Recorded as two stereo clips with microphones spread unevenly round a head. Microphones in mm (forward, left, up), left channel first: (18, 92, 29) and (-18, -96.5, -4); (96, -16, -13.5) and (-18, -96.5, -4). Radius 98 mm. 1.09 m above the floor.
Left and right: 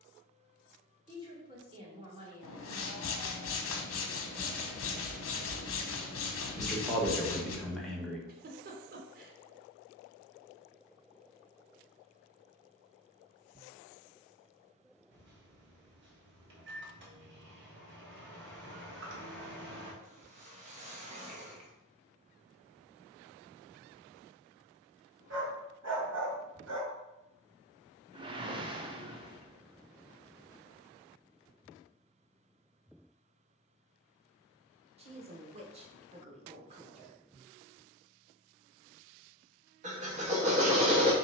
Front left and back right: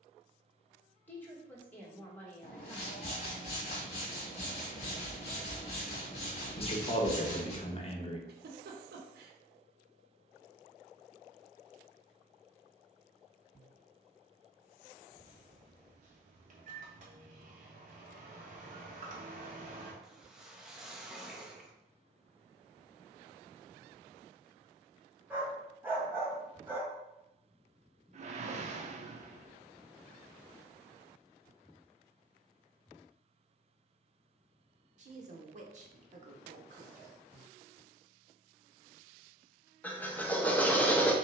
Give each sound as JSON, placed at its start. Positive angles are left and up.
{"t": 1.1, "sound": "a woman speaking", "azimuth_deg": -40, "distance_m": 1.7}
{"t": 2.4, "sound": "a whoosh", "azimuth_deg": 85, "distance_m": 0.8}
{"t": 6.6, "sound": "a man speaking", "azimuth_deg": -10, "distance_m": 1.0}
{"t": 8.3, "sound": "a giggle", "azimuth_deg": -145, "distance_m": 0.8}
{"t": 15.1, "sound": "a microwave", "azimuth_deg": -115, "distance_m": 1.2}
{"t": 20.0, "sound": "a whoosh", "azimuth_deg": -55, "distance_m": 1.0}
{"t": 25.3, "sound": "a dog barking", "azimuth_deg": -70, "distance_m": 1.9}
{"t": 28.1, "sound": "a whoosh", "azimuth_deg": -140, "distance_m": 0.5}
{"t": 35.0, "sound": "a woman speaking", "azimuth_deg": -135, "distance_m": 1.0}
{"t": 39.8, "sound": "a drill", "azimuth_deg": -45, "distance_m": 1.0}